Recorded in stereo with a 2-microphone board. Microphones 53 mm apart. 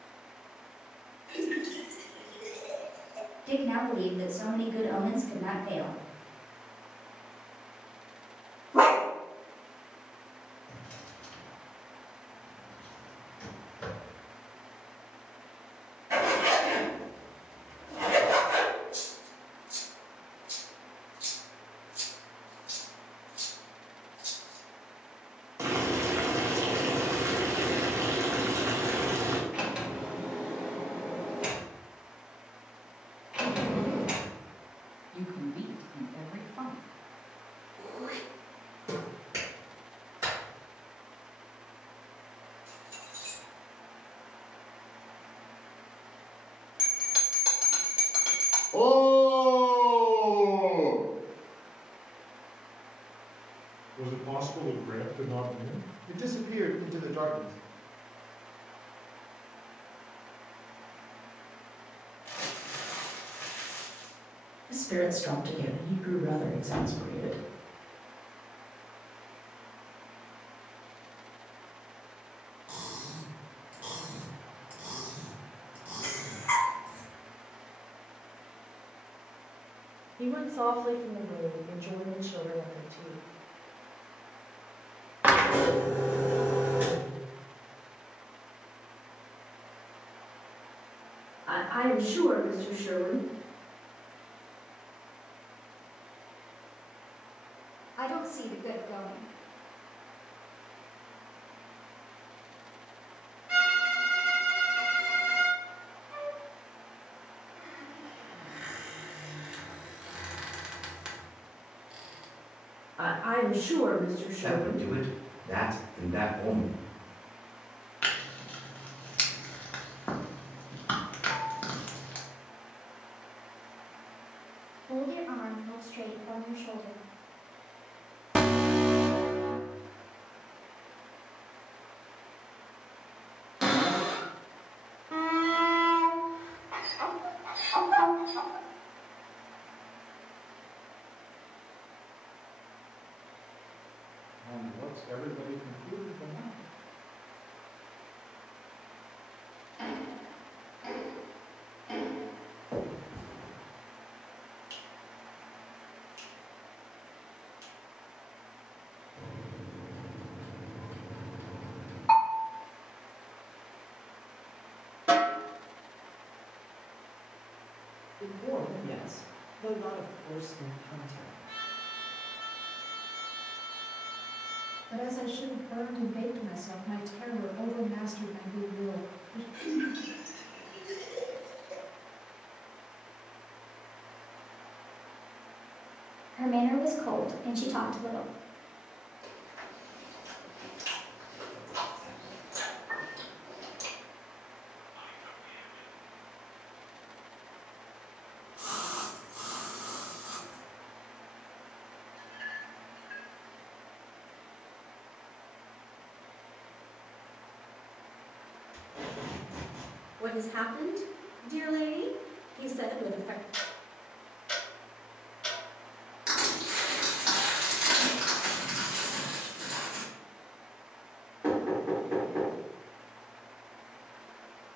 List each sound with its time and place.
1.3 s a splash: 30° right (ahead or behind), 1.4 m
3.5 s a woman speaking: 35° right (ahead or behind), 1.9 m
8.7 s a dog barking: 35° right (ahead or behind), 1.4 m
10.7 s a drawer: 20° left (ahead or behind), 1.2 m
16.1 s a zipper: 80° right, 1.7 m
18.9 s a dropped coin: 35° right (ahead or behind), 1.8 m
25.6 s boiling: 65° right (ahead or behind), 0.5 m
29.5 s a sliding door: 20° right (ahead or behind), 0.8 m
35.1 s a woman speaking: 25° right (ahead or behind), 0.6 m
37.8 s throat clearing: 70° right (ahead or behind), 0.8 m
39.3 s a clap: 70° right (ahead or behind), 1.7 m
42.7 s keys jangling: 55° right (ahead or behind), 1.8 m
46.8 s a bell: 20° right (ahead or behind), 1.0 m
48.7 s a shout: 35° left (ahead or behind), 0.5 m
54.0 s a man speaking: 65° right (ahead or behind), 1.9 m
56.1 s a man speaking: 80° right, 0.6 m
62.2 s crumpling: 40° left (ahead or behind), 1.0 m
64.7 s a woman speaking: 30° right (ahead or behind), 1.4 m
66.7 s a thud: 15° right (ahead or behind), 1.5 m
72.7 s cutlery clinking: 30° right (ahead or behind), 1.0 m
76.0 s breathing: 45° left (ahead or behind), 0.9 m
80.2 s a woman speaking: 55° right (ahead or behind), 0.6 m
85.2 s a drill: 35° right (ahead or behind), 0.7 m
91.5 s a woman speaking: 45° right (ahead or behind), 1.9 m
98.0 s a woman speaking: 60° left (ahead or behind), 0.5 m
103.5 s a violin: 25° right (ahead or behind), 1.2 m
106.1 s a flute: 25° right (ahead or behind), 0.7 m
107.6 s a squeak: 20° right (ahead or behind), 0.6 m
113.0 s a woman speaking: 55° right (ahead or behind), 0.6 m
114.4 s a man speaking: 80° right, 0.9 m
118.0 s tearing paper: 30° left (ahead or behind), 0.6 m
121.3 s a bell: 40° right (ahead or behind), 1.2 m
124.9 s a woman speaking: 75° right (ahead or behind), 1.8 m
128.3 s an alarm: 15° right (ahead or behind), 0.6 m
133.6 s a cupboard door: 5° right (ahead or behind), 0.7 m
135.1 s a shout: 40° right (ahead or behind), 0.6 m
144.4 s a man speaking: 40° right (ahead or behind), 0.9 m
149.8 s ticking: 5° left (ahead or behind), 0.7 m
152.7 s a finger snap: 85° right, 1.3 m
159.2 s a microwave: 50° right (ahead or behind), 0.6 m
162.1 s a bell: 15° left (ahead or behind), 1.0 m
165.1 s a snare drum: 40° right (ahead or behind), 1.6 m
168.2 s a man speaking: 50° left (ahead or behind), 0.8 m
171.4 s a trumpet: 85° right, 1.1 m
174.9 s a woman speaking: 5° left (ahead or behind), 1.2 m
179.5 s a splash: 25° right (ahead or behind), 1.5 m
186.4 s a woman speaking: 15° right (ahead or behind), 0.9 m
189.2 s chewing: 70° right (ahead or behind), 1.4 m
192.9 s a piano: 50° right (ahead or behind), 1.0 m
194.9 s whispering: 45° right (ahead or behind), 0.9 m
198.3 s a splash: 25° right (ahead or behind), 1.8 m
202.2 s a clink: 25° right (ahead or behind), 1.0 m
208.7 s tape being pulled: 50° right (ahead or behind), 2.0 m
210.2 s a woman speaking: 60° right (ahead or behind), 0.8 m
213.5 s ticking: 10° left (ahead or behind), 0.7 m
216.3 s crushing: 20° right (ahead or behind), 1.4 m
221.4 s knocking: 50° right (ahead or behind), 1.6 m